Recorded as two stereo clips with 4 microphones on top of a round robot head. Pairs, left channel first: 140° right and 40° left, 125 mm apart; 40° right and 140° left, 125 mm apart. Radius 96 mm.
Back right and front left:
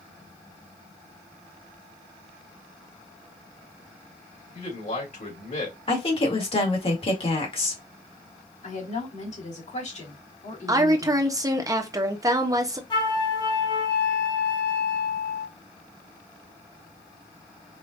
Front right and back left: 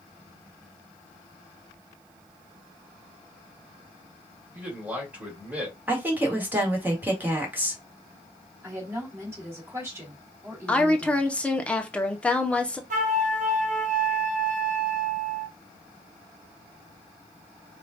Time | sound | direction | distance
4.5 | a man speaking | 145° right | 2.5 m
5.9 | a woman speaking | 150° right | 1.7 m
8.6 | a woman speaking | 150° right | 2.5 m
10.7 | a woman speaking | 30° left | 0.9 m
12.9 | a flute | 160° left | 1.1 m